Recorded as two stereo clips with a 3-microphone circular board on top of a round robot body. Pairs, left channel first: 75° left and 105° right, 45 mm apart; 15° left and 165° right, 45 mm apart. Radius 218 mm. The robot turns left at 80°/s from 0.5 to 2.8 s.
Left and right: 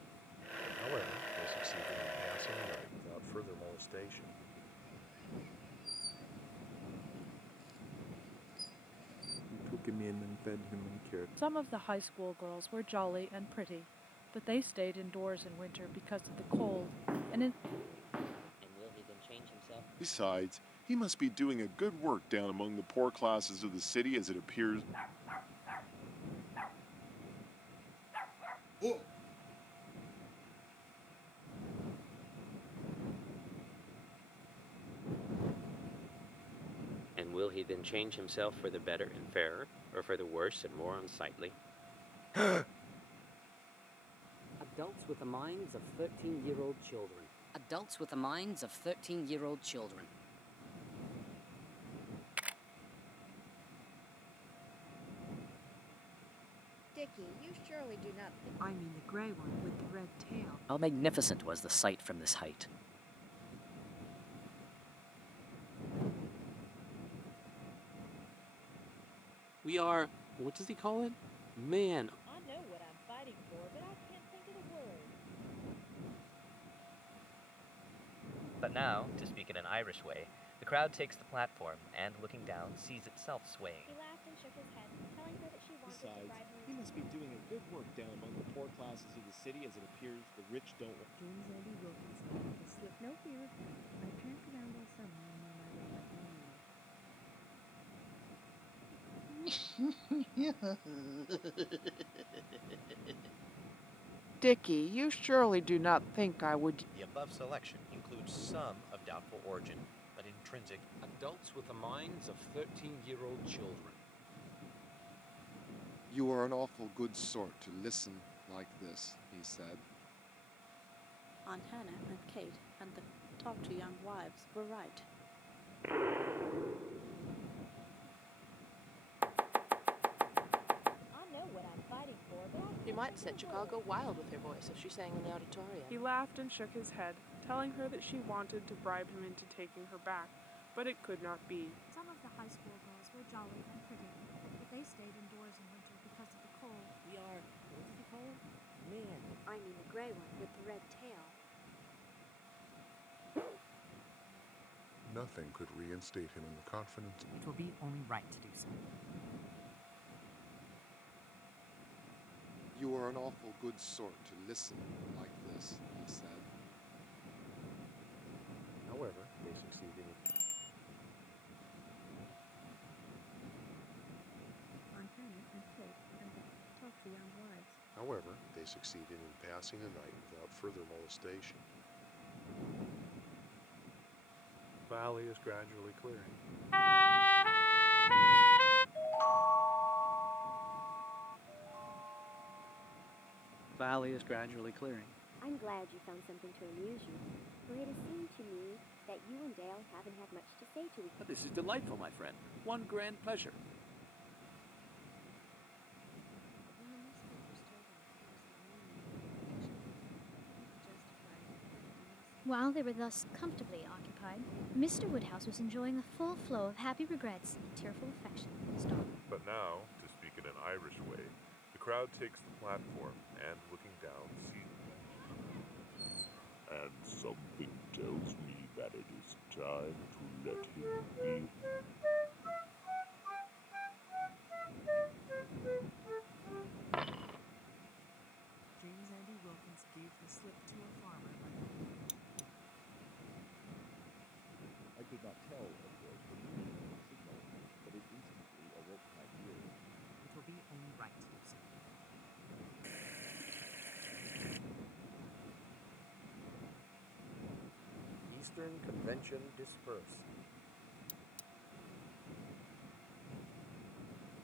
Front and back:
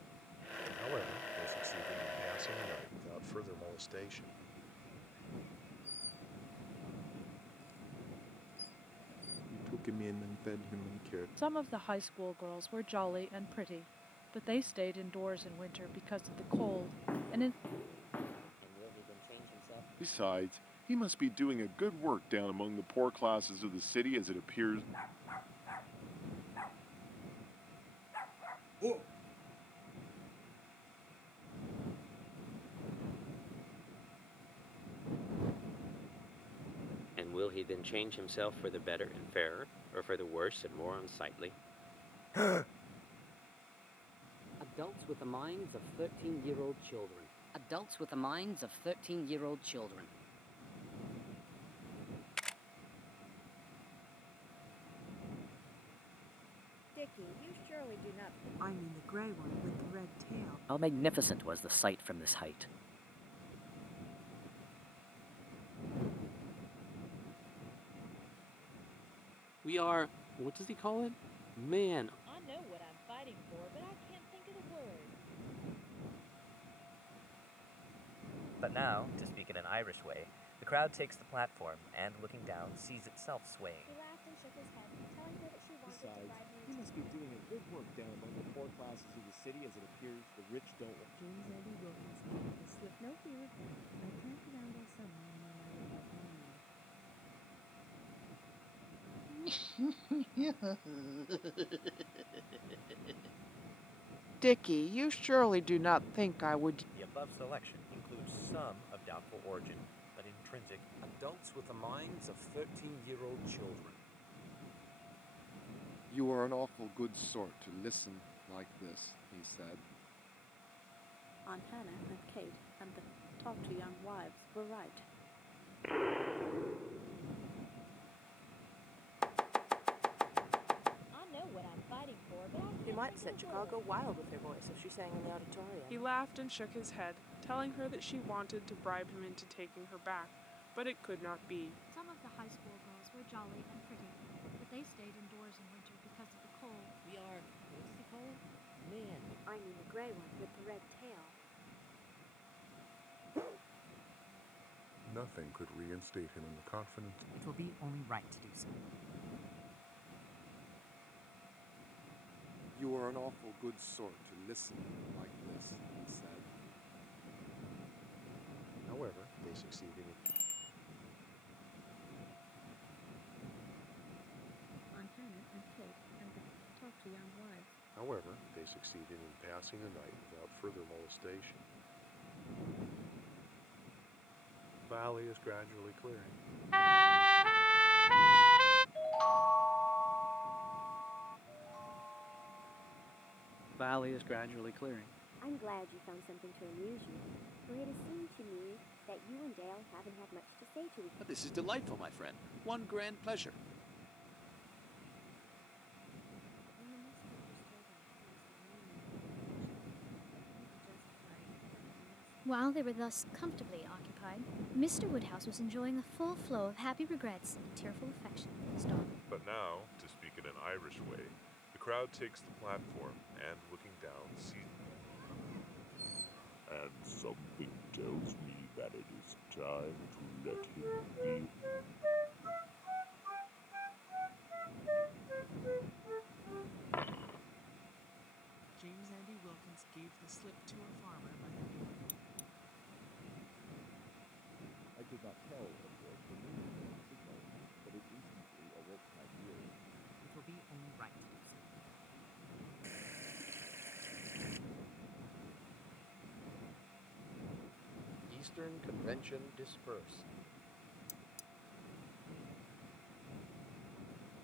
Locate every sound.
0.8 s a man speaking: 100° right; by 4.4 s 100° left
4.8 s a squeak: 20° right
9.5 s a man speaking: 95° right
11.4 s a woman speaking: 125° right
16.5 s footsteps: 60° right; by 18.5 s 40° right
18.6 s a man speaking: 5° left
20.0 s a man speaking: 175° right
24.9 s a dog barking: 15° left
28.8 s a shout: 165° left
37.2 s a man speaking: 45° right
42.3 s a gasp: 5° right
44.6 s a man speaking: 125° right
47.5 s a man speaking: 175° left
52.4 s a camera shutter: 60° right
57.0 s a woman speaking: 30° right
58.6 s a woman speaking: straight behind
60.7 s a man speaking: 175° right
69.6 s a man speaking: 40° right
72.3 s a woman speaking: 120° left
78.6 s a man speaking: 170° right
83.9 s a woman speaking: 15° left
85.9 s a man speaking: 5° right
91.2 s a woman speaking: 45° left
93.0 s a woman speaking: 5° left
99.3 s laughter: 155° right
104.4 s a woman speaking: 55° left
106.9 s a man speaking: 20° right
111.0 s a man speaking: 165° right
116.1 s a man speaking: 15° left
121.5 s a woman speaking: 20° right
125.8 s an explosion: 80° right
129.2 s chopping: 60° right
131.1 s a woman speaking: 55° left
132.9 s a woman speaking: straight behind
135.9 s a woman speaking: 80° right
141.9 s a woman speaking: 80° left
147.0 s a man speaking: 70° right
149.5 s a woman speaking: 150° left
153.3 s a whoosh: 150° right
155.1 s a man speaking: 160° left
157.3 s a man speaking: 140° right
162.8 s a man speaking: 175° right
168.9 s a man speaking: 70° right
170.2 s a bicycle bell: 50° left
174.9 s a woman speaking: 65° left
178.0 s a man speaking: 155° left
184.8 s a man speaking: 140° right
186.7 s a trumpet: 125° left
188.9 s a chime: 85° left
191.5 s a chime: 80° right
193.7 s a man speaking: 35° left
195.4 s a woman speaking: 35° left
201.2 s a man speaking: 85° right
206.7 s a woman speaking: 150° left
212.4 s a woman speaking: 120° left
219.3 s a man speaking: 75° right
224.8 s a squeak: 155° right
226.7 s a man speaking: 40° left
230.5 s a flute: straight behind
236.9 s a dropped coin: 25° right
238.8 s a woman speaking: 100° left
242.1 s cutlery clinking: 35° right
245.0 s a man speaking: 170° left
250.2 s a man speaking: 120° right
252.8 s a running tap: 140° right
258.3 s a man speaking: 100° right
261.1 s cutlery clinking: 15° left